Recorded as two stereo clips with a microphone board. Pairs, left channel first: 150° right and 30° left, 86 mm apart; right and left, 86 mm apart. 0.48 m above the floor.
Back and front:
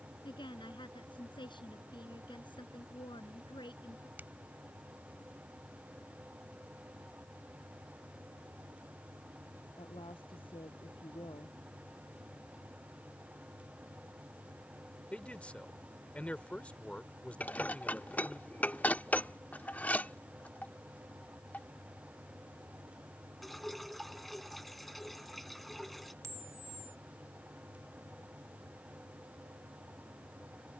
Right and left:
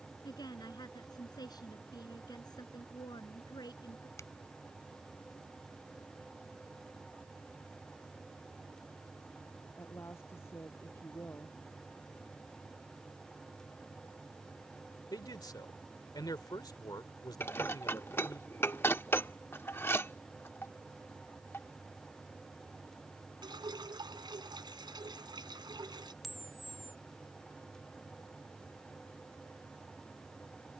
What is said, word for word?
Again, I had that sensation of being against something warm and great and At last he said, "If you will." They did so, and their first work was the painting of a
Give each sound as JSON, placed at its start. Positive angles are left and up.
{"t": 0.2, "sound": "a woman speaking", "azimuth_deg": -125}
{"t": 4.2, "sound": "a finger snap", "azimuth_deg": -40}
{"t": 9.8, "sound": "a woman speaking", "azimuth_deg": -150}
{"t": 15.1, "sound": "a man speaking", "azimuth_deg": -80}
{"t": 17.4, "sound": "dishes clattering", "azimuth_deg": -105}
{"t": 23.4, "sound": "dripping", "azimuth_deg": 120}
{"t": 26.2, "sound": "a camera shutter", "azimuth_deg": 0}